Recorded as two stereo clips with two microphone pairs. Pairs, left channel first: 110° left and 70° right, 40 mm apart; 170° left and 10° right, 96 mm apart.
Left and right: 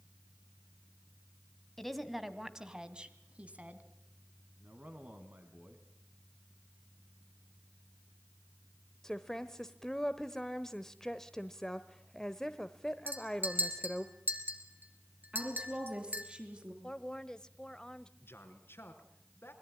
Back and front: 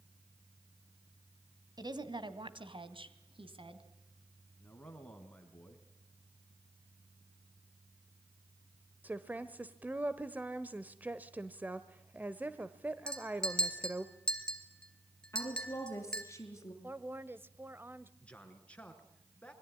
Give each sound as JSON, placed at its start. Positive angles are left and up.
{"t": 1.8, "sound": "a woman speaking", "azimuth_deg": 25, "distance_m": 2.0}
{"t": 4.6, "sound": "a man speaking", "azimuth_deg": -115, "distance_m": 2.5}
{"t": 9.0, "sound": "a woman speaking", "azimuth_deg": 45, "distance_m": 1.0}
{"t": 13.1, "sound": "a clink", "azimuth_deg": -110, "distance_m": 3.5}
{"t": 15.3, "sound": "a woman speaking", "azimuth_deg": -130, "distance_m": 6.0}
{"t": 16.8, "sound": "a woman speaking", "azimuth_deg": 45, "distance_m": 1.1}
{"t": 18.2, "sound": "a man speaking", "azimuth_deg": 90, "distance_m": 3.5}